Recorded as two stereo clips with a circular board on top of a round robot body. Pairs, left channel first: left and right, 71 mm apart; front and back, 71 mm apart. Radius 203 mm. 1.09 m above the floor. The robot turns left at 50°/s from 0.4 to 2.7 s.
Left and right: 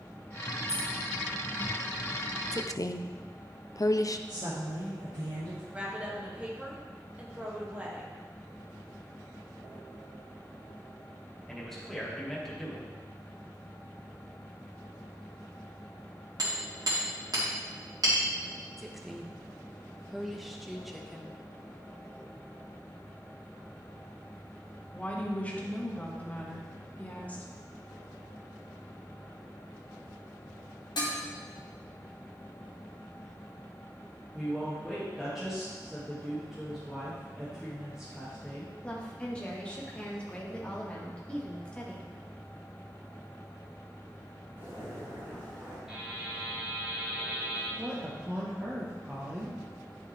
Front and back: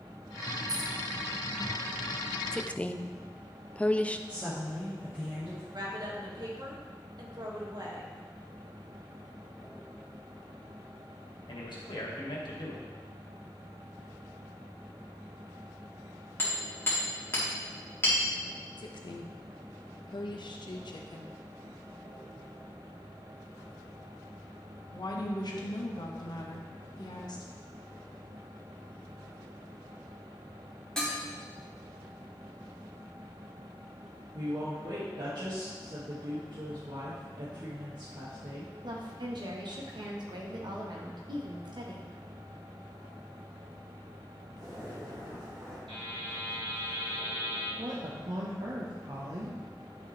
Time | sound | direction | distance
0.7 | keys jangling | 140° left | 1.3 m
2.5 | a woman speaking | 80° left | 0.9 m
4.3 | a woman speaking | 110° right | 3 m
5.7 | a woman speaking | 160° right | 2.5 m
11.5 | a man speaking | 5° left | 2.5 m
16.4 | hammering | 60° right | 3 m
18.8 | a woman speaking | straight ahead | 1.0 m
24.9 | a woman speaking | 20° left | 1.8 m
31.0 | dishes clattering | 85° left | 2 m
34.3 | a woman speaking | 175° right | 2.5 m
38.8 | a woman speaking | 165° left | 1.6 m
44.6 | a zipper | 150° right | 4.5 m
45.9 | a buzzer | 175° right | 3.5 m
47.8 | a woman speaking | 160° right | 1.5 m